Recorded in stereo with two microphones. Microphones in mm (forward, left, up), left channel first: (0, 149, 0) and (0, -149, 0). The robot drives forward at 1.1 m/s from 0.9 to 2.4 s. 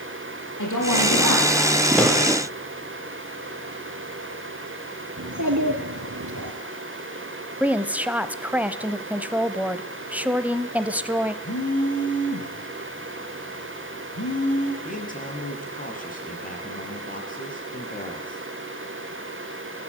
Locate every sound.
0.6 s a woman speaking: 80° left, 9 m; by 1.5 s 85° left, 9 m
2.0 s a microwave: 5° left (ahead or behind), 5.5 m
5.2 s a child speaking: 70° right (ahead or behind), 2.5 m
7.6 s a woman speaking: 5° right (ahead or behind), 1.2 m
11.4 s a phone buzzing: 50° left (ahead or behind), 6.5 m
14.8 s a man speaking: 30° left (ahead or behind), 5.5 m